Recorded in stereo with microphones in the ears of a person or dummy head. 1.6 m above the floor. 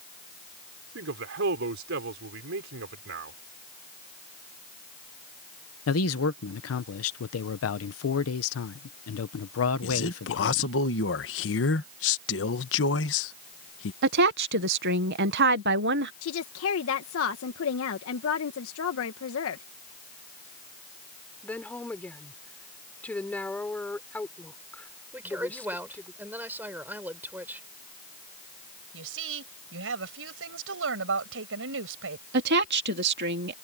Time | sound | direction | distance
0.9 | a man speaking | 65° right (ahead or behind) | ?
5.9 | a man speaking | 80° left | ?
9.8 | a man speaking | 70° left (ahead or behind) | ?
14.0 | a woman speaking | 60° right (ahead or behind) | ?
16.2 | a woman speaking | 85° left | ?
21.4 | a woman speaking | 10° left (ahead or behind) | ?
25.1 | a woman speaking | 10° right (ahead or behind) | ?
28.9 | a woman speaking | 80° right | ?
32.3 | a woman speaking | 65° right (ahead or behind) | ?